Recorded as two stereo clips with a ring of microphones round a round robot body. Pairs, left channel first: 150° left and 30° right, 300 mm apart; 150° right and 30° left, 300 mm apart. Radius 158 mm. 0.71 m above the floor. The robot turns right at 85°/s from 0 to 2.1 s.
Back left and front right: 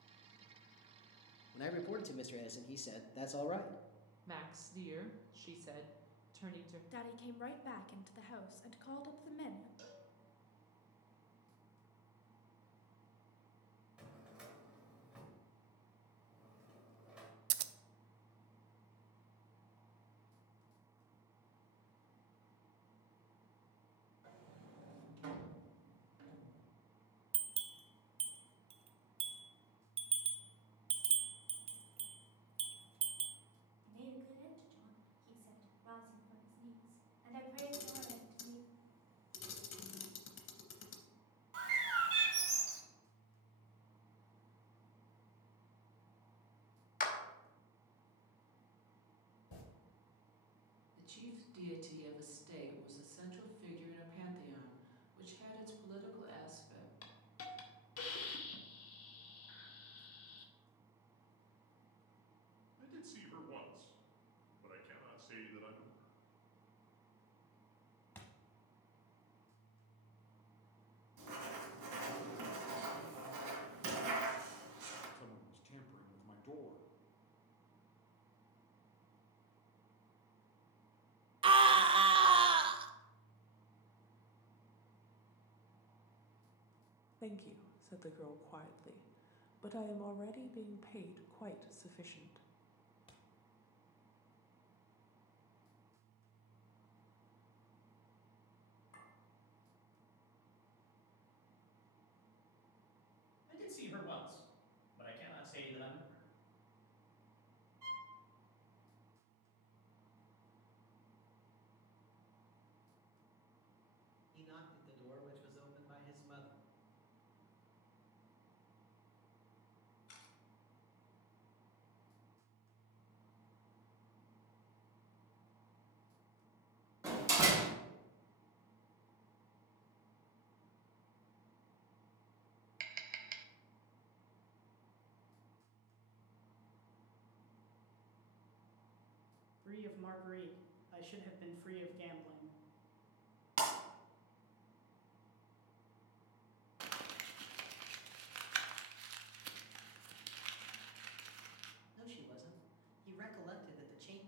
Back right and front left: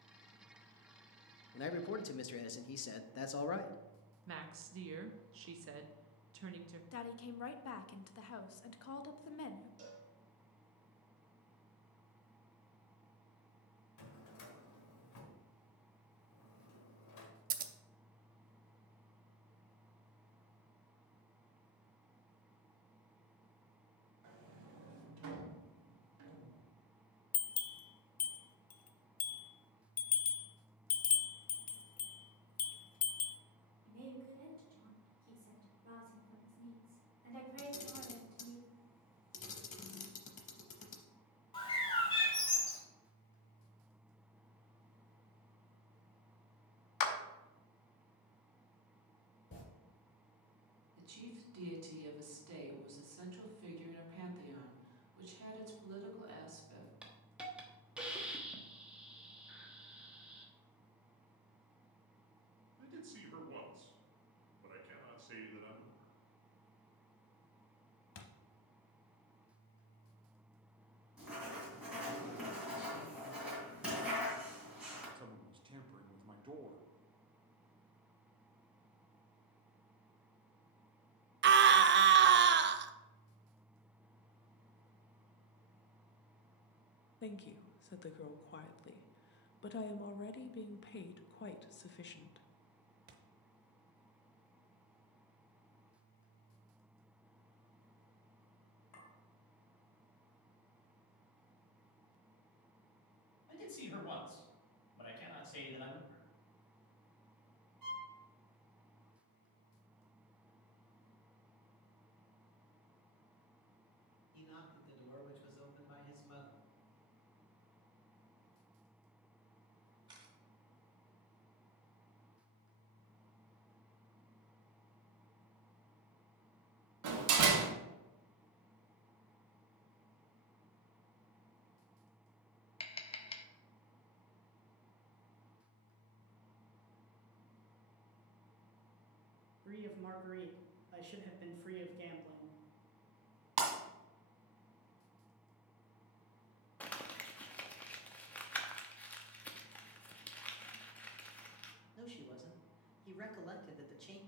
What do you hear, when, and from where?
1.5 s a man speaking: 165° left, 0.6 m; by 3.8 s 145° right, 0.6 m
4.3 s a woman speaking: 45° left, 0.6 m
6.9 s a woman speaking: 165° right, 0.6 m
9.8 s a cowbell: 35° right, 1.5 m
14.0 s a drawer: 115° right, 1.3 m
17.5 s scissors: 35° right, 0.5 m
24.2 s a sliding door: 5° left, 1.9 m
27.3 s a bell: 95° right, 0.5 m
33.9 s a woman speaking: 30° right, 2.5 m
37.6 s a camera shutter: 160° left, 0.6 m
41.5 s a bird: 75° right, 1.4 m
47.0 s a clap: 150° right, 1.0 m
49.5 s a toilet flushing: 155° left, 1.4 m
51.0 s a woman speaking: straight ahead, 2 m
57.0 s a hiss: 115° left, 1.1 m
62.8 s a man speaking: 5° right, 1.4 m
68.2 s a thud: 130° right, 0.7 m
71.2 s writing: 55° right, 2.5 m
75.2 s a man speaking: 95° left, 0.9 m
81.4 s a scream: 30° left, 0.5 m
87.2 s a woman speaking: 135° right, 0.6 m
93.1 s a thud: 80° left, 0.5 m
98.9 s a clink: 155° right, 3.5 m
103.5 s a man speaking: 150° right, 3.5 m
107.8 s a violin: 5° left, 2.5 m
114.3 s a man speaking: 125° right, 2.5 m
120.1 s a camera shutter: 105° left, 1.4 m
127.0 s a door slam: 50° left, 1.4 m
132.8 s tapping: 85° right, 0.6 m
139.7 s a man speaking: 10° right, 0.8 m
143.6 s breaking glass: 30° left, 2 m
146.8 s crumpling: 65° right, 0.7 m
151.9 s a man speaking: 60° right, 1.8 m